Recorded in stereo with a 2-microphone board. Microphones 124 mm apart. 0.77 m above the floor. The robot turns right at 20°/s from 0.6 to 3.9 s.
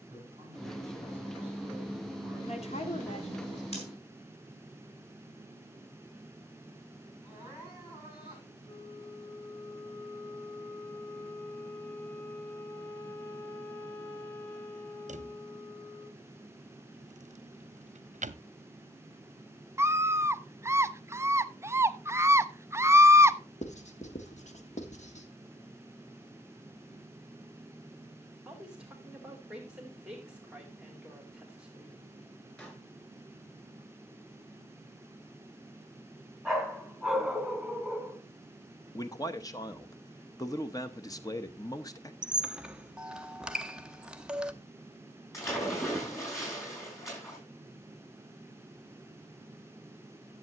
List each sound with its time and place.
0.1 s a man speaking: 30° right, 8 m; by 3.4 s 25° left, 8 m
2.4 s a woman speaking: 55° left (ahead or behind), 1.6 m; by 3.6 s 75° left (ahead or behind), 1.6 m
3.7 s scissors: 55° left (ahead or behind), 4 m; by 3.9 s 60° left (ahead or behind), 4 m
7.2 s crying: 40° left (ahead or behind), 8.5 m
8.7 s a flute: 15° left (ahead or behind), 1.5 m
15.1 s a drawer: 75° right (ahead or behind), 0.6 m
19.8 s a scream: 20° right (ahead or behind), 0.6 m
23.6 s writing: 75° left (ahead or behind), 1.3 m
28.4 s a woman speaking: 5° right (ahead or behind), 2.5 m
32.6 s a pop: 10° left (ahead or behind), 3.5 m
36.5 s a dog barking: centre (ahead or behind), 1.6 m
38.9 s a man speaking: 30° left (ahead or behind), 0.7 m
42.2 s a squeak: 5° right (ahead or behind), 0.7 m
45.3 s a splash: 25° left (ahead or behind), 7.5 m